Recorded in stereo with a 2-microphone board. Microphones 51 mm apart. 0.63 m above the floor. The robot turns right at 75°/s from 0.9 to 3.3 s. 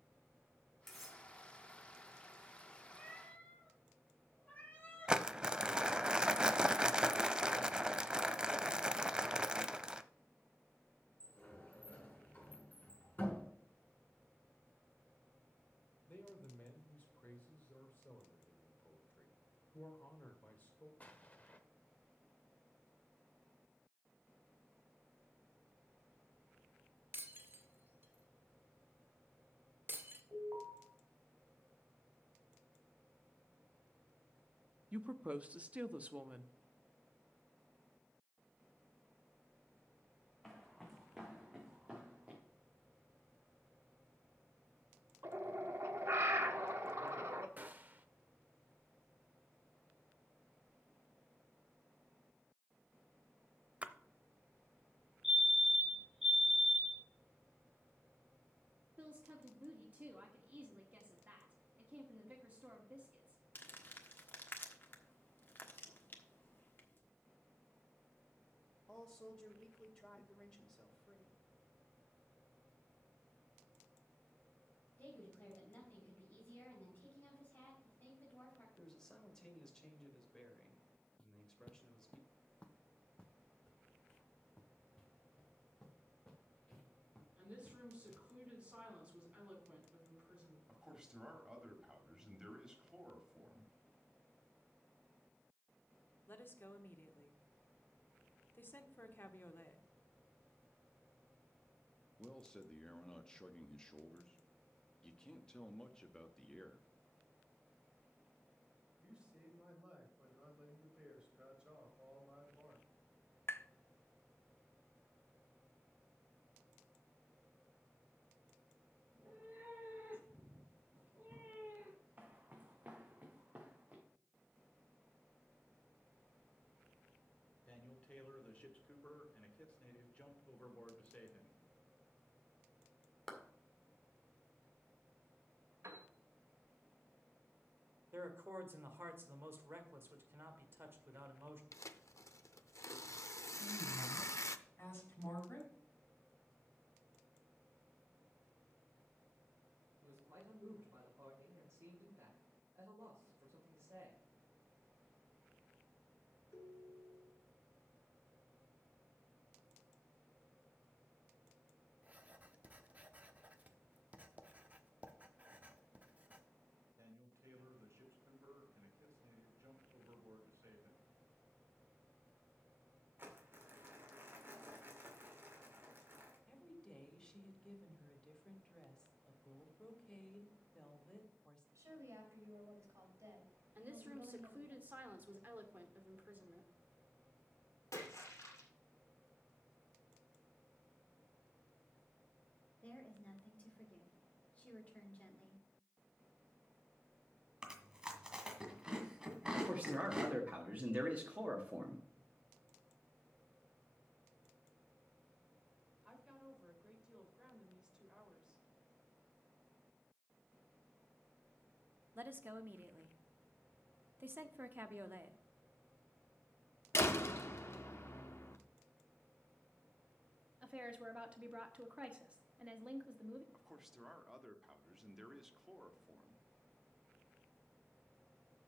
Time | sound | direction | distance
0.9 | cutlery clinking | centre (ahead or behind) | 2.5 m
2.9 | a cat meowing | 5° left (ahead or behind) | 5 m
5.1 | crumpling | 20° right (ahead or behind) | 0.5 m
11.2 | a sliding door | 35° left (ahead or behind) | 5.5 m
16.1 | a man speaking | 35° left (ahead or behind) | 1.9 m
21.0 | an explosion | 30° left (ahead or behind) | 1.1 m
27.1 | breaking glass | 50° right (ahead or behind) | 1.7 m
30.3 | an alarm | 55° right (ahead or behind) | 2 m
34.9 | a woman speaking | 25° right (ahead or behind) | 0.6 m
40.4 | footsteps | 10° left (ahead or behind) | 3 m
45.2 | a bird | 60° right (ahead or behind) | 1.1 m
47.6 | a gunshot | 35° right (ahead or behind) | 0.7 m
53.8 | a splash | 30° right (ahead or behind) | 0.6 m
55.2 | a fire alarm | 5° right (ahead or behind) | 4 m
59.0 | a woman speaking | 35° right (ahead or behind) | 1.5 m
63.5 | crumpling | 45° left (ahead or behind) | 1.3 m
68.9 | a man speaking | 25° left (ahead or behind) | 1.1 m
75.0 | a woman speaking | 45° left (ahead or behind) | 4 m
78.8 | a man speaking | 15° left (ahead or behind) | 2 m
81.2 | footsteps | 25° left (ahead or behind) | 0.7 m
87.4 | a woman speaking | 20° right (ahead or behind) | 5.5 m
90.7 | a man speaking | 15° right (ahead or behind) | 1.8 m
96.3 | a woman speaking | 45° left (ahead or behind) | 1.2 m
102.2 | a man speaking | 15° left (ahead or behind) | 0.8 m
109.0 | a man speaking | 20° right (ahead or behind) | 3.5 m
113.5 | tapping | 50° left (ahead or behind) | 0.5 m
119.1 | a cat meowing | 40° right (ahead or behind) | 4 m
122.2 | footsteps | 40° right (ahead or behind) | 1.5 m
127.7 | a man speaking | 25° left (ahead or behind) | 2 m
133.3 | a clap | 5° left (ahead or behind) | 1.9 m
135.8 | a piano | 75° right (ahead or behind) | 2 m
138.1 | a man speaking | 50° right (ahead or behind) | 1.9 m
141.7 | tearing paper | 85° left | 0.6 m
143.6 | a woman speaking | 50° left (ahead or behind) | 3.5 m
150.0 | a man speaking | 65° right (ahead or behind) | 2.5 m
156.5 | a ringtone | 65° left (ahead or behind) | 1.9 m
162.0 | writing | 30° right (ahead or behind) | 1.0 m
167.0 | a man speaking | 75° right (ahead or behind) | 3 m
173.2 | crumpling | 50° right (ahead or behind) | 2.5 m
176.5 | a woman speaking | 15° left (ahead or behind) | 1.8 m
181.8 | a woman speaking | 80° right | 4 m
183.8 | a woman speaking | 35° right (ahead or behind) | 1.6 m
187.9 | a splash | 80° left | 2.5 m
192.8 | a woman speaking | 30° left (ahead or behind) | 2.5 m
197.6 | chewing | 15° right (ahead or behind) | 1.8 m
199.5 | a man speaking | 35° right (ahead or behind) | 1.3 m
206.0 | a woman speaking | 20° right (ahead or behind) | 2 m
212.2 | a woman speaking | 40° right (ahead or behind) | 0.9 m
216.9 | a door slam | 65° left (ahead or behind) | 0.9 m
220.6 | a woman speaking | 25° right (ahead or behind) | 1.4 m
223.5 | a man speaking | 5° right (ahead or behind) | 1.2 m